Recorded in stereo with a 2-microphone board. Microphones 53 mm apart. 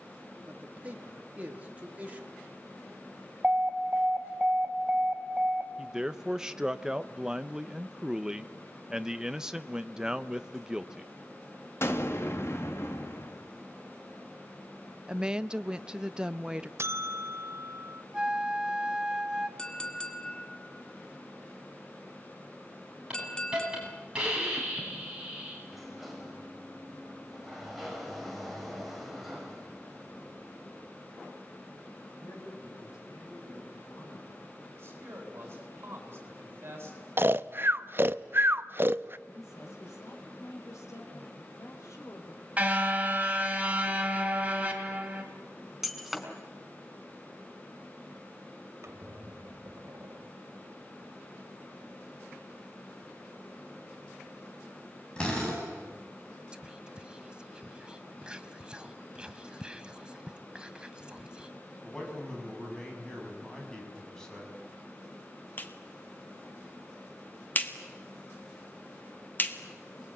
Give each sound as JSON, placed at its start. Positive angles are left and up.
{"t": 0.5, "sound": "a man speaking", "side_deg": -25, "distance_m": 2.0}
{"t": 3.4, "sound": "an alarm", "side_deg": -15, "distance_m": 1.9}
{"t": 5.8, "sound": "a man speaking", "side_deg": -10, "distance_m": 1.0}
{"t": 11.8, "sound": "an explosion", "side_deg": 55, "distance_m": 2.0}
{"t": 15.1, "sound": "a woman speaking", "side_deg": -15, "distance_m": 0.7}
{"t": 16.8, "sound": "a buzzer", "side_deg": -55, "distance_m": 0.7}
{"t": 18.1, "sound": "a flute", "side_deg": -10, "distance_m": 1.0}
{"t": 19.6, "sound": "a clink", "side_deg": 15, "distance_m": 1.7}
{"t": 23.1, "sound": "a hiss", "side_deg": -15, "distance_m": 8.0}
{"t": 25.6, "sound": "a sliding door", "side_deg": 0, "distance_m": 5.0}
{"t": 32.2, "sound": "a man speaking", "side_deg": 80, "distance_m": 8.5}
{"t": 34.7, "sound": "a man speaking", "side_deg": -45, "distance_m": 8.0}
{"t": 37.2, "sound": "snoring", "side_deg": -40, "distance_m": 0.6}
{"t": 39.3, "sound": "a woman speaking", "side_deg": 80, "distance_m": 4.0}
{"t": 42.6, "sound": "a car horn", "side_deg": -25, "distance_m": 3.0}
{"t": 45.8, "sound": "breaking glass", "side_deg": -5, "distance_m": 3.5}
{"t": 48.8, "sound": "a squeak", "side_deg": -60, "distance_m": 1.3}
{"t": 55.2, "sound": "a drill", "side_deg": 20, "distance_m": 9.0}
{"t": 56.5, "sound": "whispering", "side_deg": -20, "distance_m": 0.9}
{"t": 61.8, "sound": "a man speaking", "side_deg": 15, "distance_m": 7.5}
{"t": 65.6, "sound": "a clap", "side_deg": 35, "distance_m": 1.7}